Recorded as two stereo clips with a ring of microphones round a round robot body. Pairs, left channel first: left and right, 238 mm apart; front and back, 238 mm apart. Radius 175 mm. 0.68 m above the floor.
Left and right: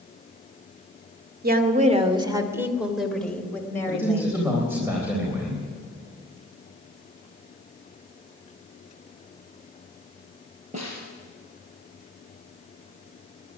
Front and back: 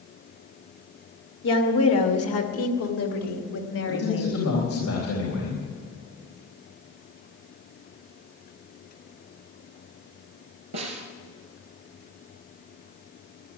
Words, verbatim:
Young widows have equal liberty with married This is ladies. about spat anyway.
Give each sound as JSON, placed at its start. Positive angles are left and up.
{"t": 1.4, "sound": "a woman speaking", "azimuth_deg": -45, "distance_m": 2.0}
{"t": 3.9, "sound": "a man speaking", "azimuth_deg": -10, "distance_m": 4.0}
{"t": 10.7, "sound": "a snare drum", "azimuth_deg": -160, "distance_m": 2.5}